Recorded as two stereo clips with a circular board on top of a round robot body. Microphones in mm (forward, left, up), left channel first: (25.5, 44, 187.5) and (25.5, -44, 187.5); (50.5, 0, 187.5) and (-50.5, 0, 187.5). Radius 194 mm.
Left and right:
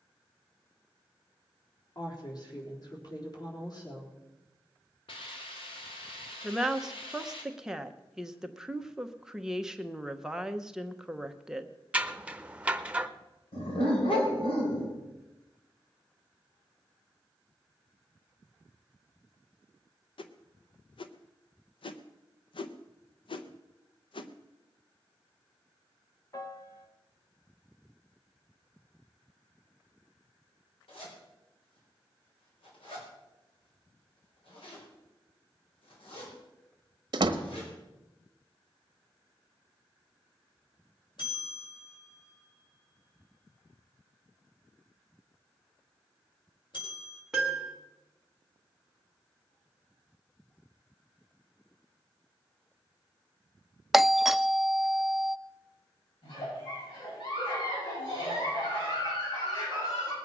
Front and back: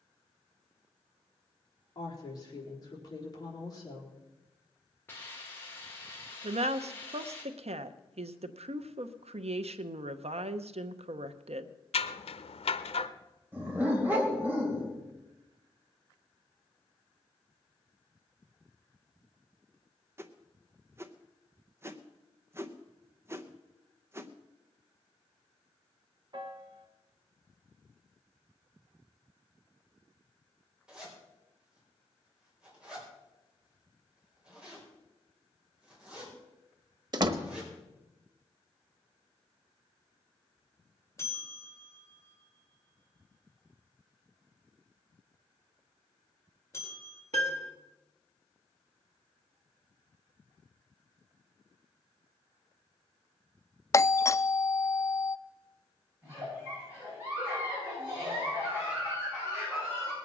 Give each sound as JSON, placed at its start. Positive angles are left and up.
{"t": 1.9, "sound": "a woman speaking", "azimuth_deg": 50, "distance_m": 4.0}
{"t": 5.1, "sound": "a hiss", "azimuth_deg": 70, "distance_m": 1.8}
{"t": 6.4, "sound": "a woman speaking", "azimuth_deg": -175, "distance_m": 0.8}
{"t": 11.9, "sound": "scissors", "azimuth_deg": -15, "distance_m": 0.8}
{"t": 13.5, "sound": "a dog barking", "azimuth_deg": 105, "distance_m": 3.0}
{"t": 20.2, "sound": "a whoosh", "azimuth_deg": 115, "distance_m": 0.7}
{"t": 26.3, "sound": "a piano", "azimuth_deg": 140, "distance_m": 1.2}
{"t": 30.9, "sound": "a zipper", "azimuth_deg": 100, "distance_m": 5.0}
{"t": 37.1, "sound": "a door slam", "azimuth_deg": -130, "distance_m": 1.1}
{"t": 41.2, "sound": "a bell", "azimuth_deg": 65, "distance_m": 6.0}
{"t": 47.3, "sound": "a piano", "azimuth_deg": -175, "distance_m": 1.2}
{"t": 53.9, "sound": "a doorbell", "azimuth_deg": -5, "distance_m": 0.6}
{"t": 56.2, "sound": "a giggle", "azimuth_deg": 110, "distance_m": 8.5}